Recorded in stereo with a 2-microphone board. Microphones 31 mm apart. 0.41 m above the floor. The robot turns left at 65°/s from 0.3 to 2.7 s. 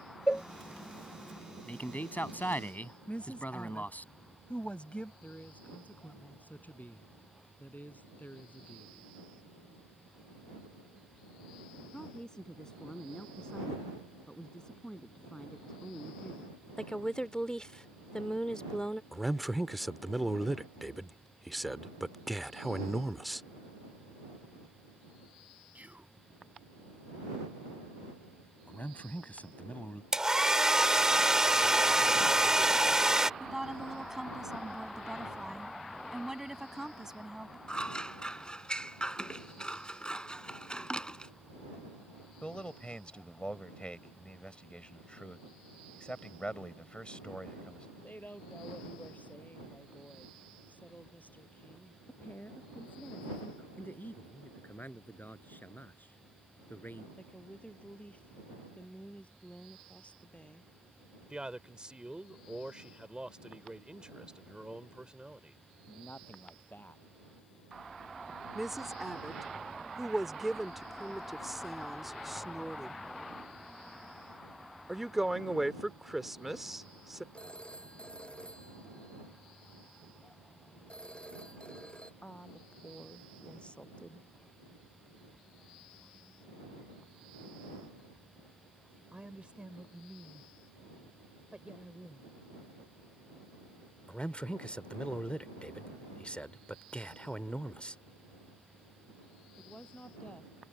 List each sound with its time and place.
0.3 s a cowbell: 30° left (ahead or behind); by 0.5 s 40° left (ahead or behind)
1.7 s a man speaking: 140° left; by 4.1 s 70° left
3.1 s a woman speaking: 40° left (ahead or behind)
5.2 s a man speaking: 65° left (ahead or behind)
11.9 s a woman speaking: 25° left (ahead or behind)
16.8 s a woman speaking: 25° left (ahead or behind)
19.1 s a man speaking: centre (ahead or behind)
25.8 s whispering: 55° right (ahead or behind)
28.7 s a man speaking: 50° left (ahead or behind)
30.1 s a hair dryer: 20° right (ahead or behind)
33.4 s a woman speaking: 15° right (ahead or behind)
37.7 s scissors: 25° left (ahead or behind)
42.4 s a man speaking: 35° left (ahead or behind)
48.0 s a woman speaking: 60° left (ahead or behind)
52.1 s a woman speaking: 65° left (ahead or behind)
53.8 s a man speaking: 80° left
57.2 s a woman speaking: 40° left (ahead or behind)
61.3 s a man speaking: 30° right (ahead or behind)
65.9 s a man speaking: 75° left (ahead or behind)
68.5 s a woman speaking: 5° right (ahead or behind)
74.9 s a woman speaking: 10° right (ahead or behind)
77.3 s a phone ringing: 35° left (ahead or behind)
82.2 s a woman speaking: 35° left (ahead or behind)
89.1 s a woman speaking: 40° right (ahead or behind)
94.1 s a man speaking: 40° left (ahead or behind)
99.6 s a woman speaking: 35° left (ahead or behind)